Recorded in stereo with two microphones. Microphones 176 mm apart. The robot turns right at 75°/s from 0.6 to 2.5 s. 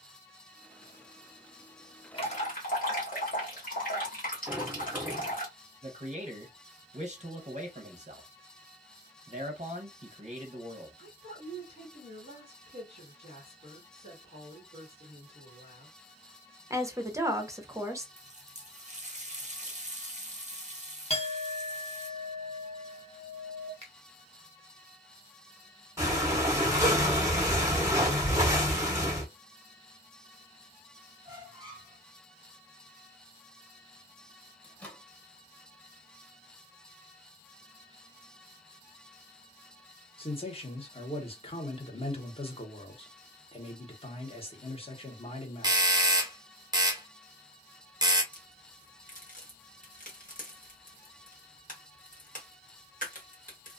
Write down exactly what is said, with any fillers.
The Creator wished to look away from himself. Thereupon, he created the world. I thought you were taking your last picture, Jasper, said Polly, bursting into a laugh. As for the dogs, of course, sensations are what is common to the mental and physical worlds. They may be defined as the intersection of mind and matter.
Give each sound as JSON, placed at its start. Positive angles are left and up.
{"t": 2.1, "sound": "dripping", "side_deg": 25, "distance_m": 1.2}
{"t": 4.5, "sound": "a sliding door", "side_deg": -10, "distance_m": 0.6}
{"t": 5.8, "sound": "a man speaking", "side_deg": -40, "distance_m": 0.6}
{"t": 11.0, "sound": "a woman speaking", "side_deg": 50, "distance_m": 1.4}
{"t": 16.7, "sound": "a woman speaking", "side_deg": -15, "distance_m": 0.6}
{"t": 18.2, "sound": "a running tap", "side_deg": -45, "distance_m": 0.5}
{"t": 21.1, "sound": "a clink", "side_deg": 35, "distance_m": 0.8}
{"t": 23.8, "sound": "a finger snap", "side_deg": -40, "distance_m": 0.7}
{"t": 26.0, "sound": "breathing", "side_deg": -15, "distance_m": 1.1}
{"t": 31.2, "sound": "a squeak", "side_deg": -25, "distance_m": 1.0}
{"t": 34.6, "sound": "a microwave", "side_deg": 10, "distance_m": 0.8}
{"t": 40.2, "sound": "a man speaking", "side_deg": 35, "distance_m": 0.9}
{"t": 45.6, "sound": "a doorbell", "side_deg": -25, "distance_m": 0.5}
{"t": 48.3, "sound": "a crack", "side_deg": 50, "distance_m": 1.0}